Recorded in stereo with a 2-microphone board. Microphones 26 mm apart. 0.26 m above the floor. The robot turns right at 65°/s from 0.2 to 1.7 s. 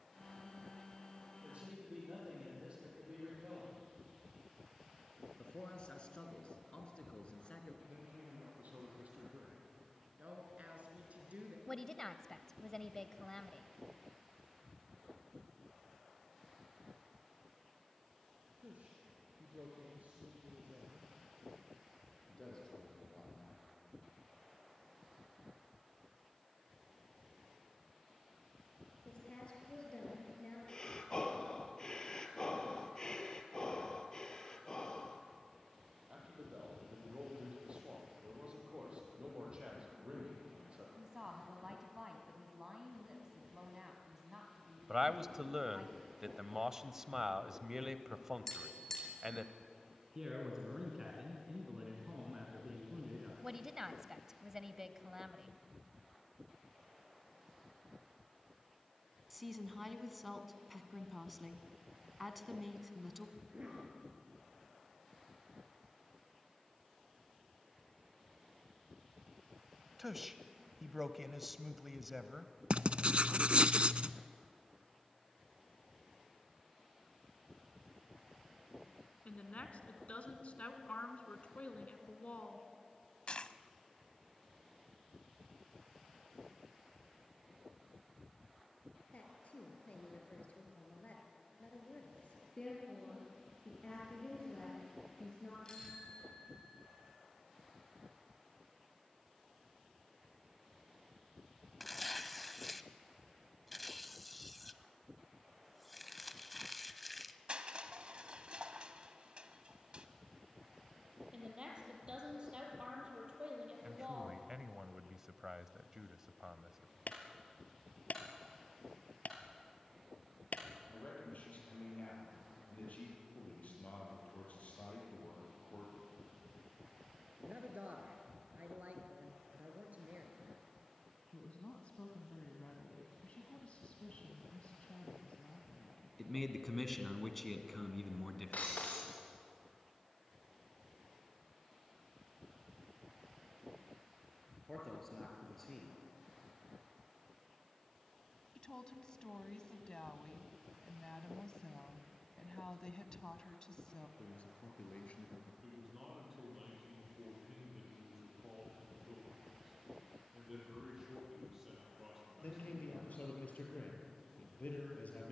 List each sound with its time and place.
1.4 s a man speaking: 60° right (ahead or behind), 10 m; by 3.7 s 40° right (ahead or behind), 10 m
5.4 s a man speaking: 45° left (ahead or behind), 3.5 m
7.9 s a man speaking: 75° right (ahead or behind), 7 m
10.2 s a woman speaking: 70° right (ahead or behind), 4 m
11.7 s a woman speaking: 20° left (ahead or behind), 0.9 m
18.6 s a man speaking: 75° right (ahead or behind), 3.5 m
22.3 s a man speaking: 30° left (ahead or behind), 7.5 m
29.1 s a woman speaking: 45° left (ahead or behind), 5 m
30.7 s breathing: 30° left (ahead or behind), 2 m
36.1 s a man speaking: 40° right (ahead or behind), 8 m
41.0 s a woman speaking: 20° right (ahead or behind), 2 m
44.9 s a man speaking: 20° right (ahead or behind), 1.1 m
48.5 s tapping: 15° left (ahead or behind), 4.5 m
50.1 s a man speaking: 20° right (ahead or behind), 3 m
53.4 s a woman speaking: 15° right (ahead or behind), 1.2 m
59.3 s a woman speaking: 5° right (ahead or behind), 1.9 m
63.4 s a cough: 45° right (ahead or behind), 4.5 m
70.0 s a man speaking: 5° right (ahead or behind), 1.1 m
72.7 s writing: 50° right (ahead or behind), 0.5 m
79.2 s a woman speaking: 60° left (ahead or behind), 2.5 m
83.3 s a dropped coin: 40° left (ahead or behind), 0.8 m
89.1 s a woman speaking: 60° left (ahead or behind), 4.5 m
92.6 s a woman speaking: 25° left (ahead or behind), 5.5 m
95.7 s a bicycle bell: 30° left (ahead or behind), 4 m
101.8 s tearing paper: centre (ahead or behind), 1.0 m
107.5 s crushing: 45° right (ahead or behind), 1.3 m
111.3 s a woman speaking: 40° right (ahead or behind), 6 m
113.8 s a man speaking: 20° right (ahead or behind), 0.9 m
117.1 s a clunk: 75° left (ahead or behind), 2.5 m
120.9 s a man speaking: 70° left (ahead or behind), 8.5 m
127.4 s a man speaking: 75° right (ahead or behind), 4 m
131.3 s a woman speaking: 55° left (ahead or behind), 1.9 m
136.2 s a man speaking: 5° left (ahead or behind), 2 m
138.5 s breaking glass: 85° left, 5.5 m
144.7 s a man speaking: 10° left (ahead or behind), 4 m
148.6 s a woman speaking: 35° left (ahead or behind), 1.8 m
154.2 s a man speaking: 60° left (ahead or behind), 3.5 m
155.6 s a man speaking: 10° right (ahead or behind), 9.5 m
162.4 s a man speaking: 75° left (ahead or behind), 5.5 m